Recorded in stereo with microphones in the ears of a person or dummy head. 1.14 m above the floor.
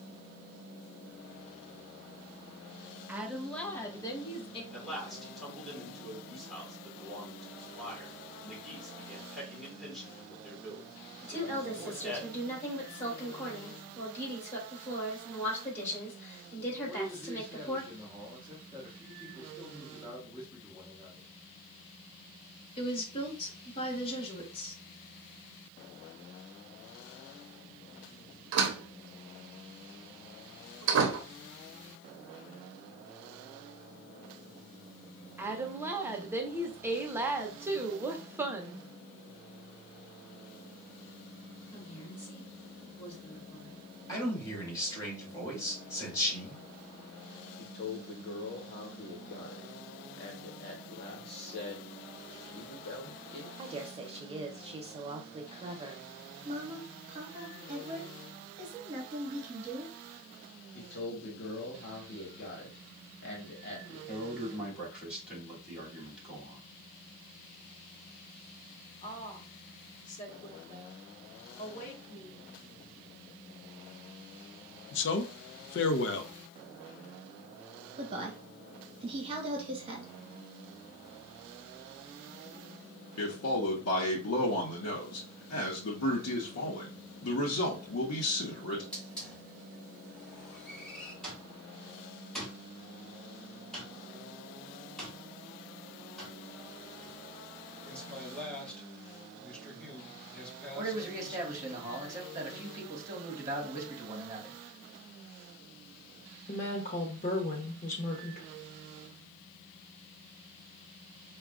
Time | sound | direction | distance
3.1 | a woman speaking | 10° right (ahead or behind) | 0.8 m
4.7 | a man speaking | centre (ahead or behind) | 1.5 m
11.2 | a woman speaking | 10° left (ahead or behind) | 2.5 m
16.9 | a man speaking | 10° left (ahead or behind) | 1.5 m
22.8 | a woman speaking | 30° left (ahead or behind) | 1.3 m
28.5 | a door slam | 75° right (ahead or behind) | 0.7 m
35.4 | a woman speaking | 10° right (ahead or behind) | 0.6 m
41.7 | a woman speaking | 15° left (ahead or behind) | 2.5 m
44.1 | a man speaking | 20° left (ahead or behind) | 2.0 m
47.6 | a man speaking | 60° left (ahead or behind) | 1.0 m
53.6 | a woman speaking | 30° right (ahead or behind) | 0.8 m
56.5 | a woman speaking | 20° right (ahead or behind) | 1.6 m
60.8 | a man speaking | 55° left (ahead or behind) | 1.2 m
64.1 | a man speaking | 5° right (ahead or behind) | 2.5 m
69.0 | a woman speaking | 40° left (ahead or behind) | 1.1 m
74.9 | a man speaking | 55° left (ahead or behind) | 0.5 m
78.0 | a woman speaking | 30° right (ahead or behind) | 1.2 m
83.2 | a man speaking | 80° left | 0.8 m
88.9 | a hiss | 5° left (ahead or behind) | 2 m
91.2 | an alarm clock | 5° left (ahead or behind) | 1.8 m
97.8 | a man speaking | 5° left (ahead or behind) | 1.3 m
100.8 | a man speaking | 20° right (ahead or behind) | 1.7 m
106.5 | a woman speaking | 35° left (ahead or behind) | 0.8 m